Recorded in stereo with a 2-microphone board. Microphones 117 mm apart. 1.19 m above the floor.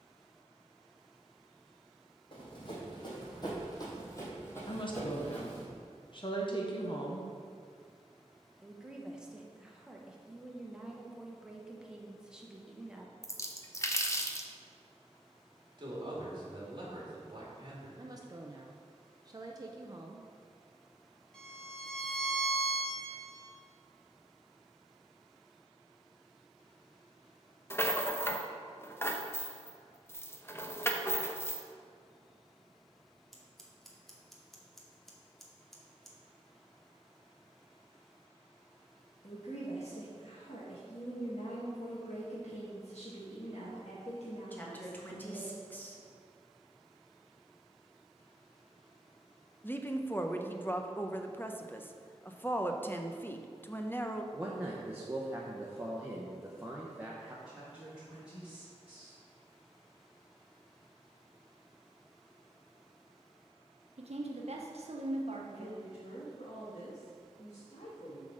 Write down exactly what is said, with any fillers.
I must go now. Shall I take you home? It grieves us at the heart if you and your nine or forty brave companions should be eaten up. Still others, and the leopards and black panthers. I must go now. Shall I take you home? It grieves us at the heart if you and your nine or forty brave companions should be eaten up at fifty-nine. Chapter twenty-six. Leaping forward, he dropped over the precipice, a fall of ten feet, to a narrow... One night this wolf happened to fall in with a fine fat cow. Chapter twenty-six. He came to the best saloon of Barkerville. He returned for all this and stifled.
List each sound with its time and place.
2.3 s running footsteps: 45° left (ahead or behind), 2.5 m; by 5.7 s 10° left (ahead or behind), 2 m
4.7 s a woman speaking: 45° left (ahead or behind), 0.8 m
8.6 s a woman speaking: 5° right (ahead or behind), 1.1 m
13.2 s a splash: 25° left (ahead or behind), 0.7 m
15.8 s a man speaking: 40° right (ahead or behind), 2 m
18.0 s a woman speaking: 35° right (ahead or behind), 0.5 m
21.3 s a violin: 5° left (ahead or behind), 2 m
27.7 s a rattle: 20° left (ahead or behind), 0.5 m
33.3 s scissors: centre (ahead or behind), 1.1 m
39.2 s a woman speaking: 65° left (ahead or behind), 1.5 m
44.5 s a woman speaking: 15° left (ahead or behind), 1.3 m
49.6 s a woman speaking: 15° left (ahead or behind), 0.6 m
54.3 s a man speaking: 20° right (ahead or behind), 0.8 m
57.5 s a woman speaking: 10° right (ahead or behind), 2.5 m
64.0 s a woman speaking: 65° right (ahead or behind), 1.0 m
65.5 s a woman speaking: 70° left (ahead or behind), 1.5 m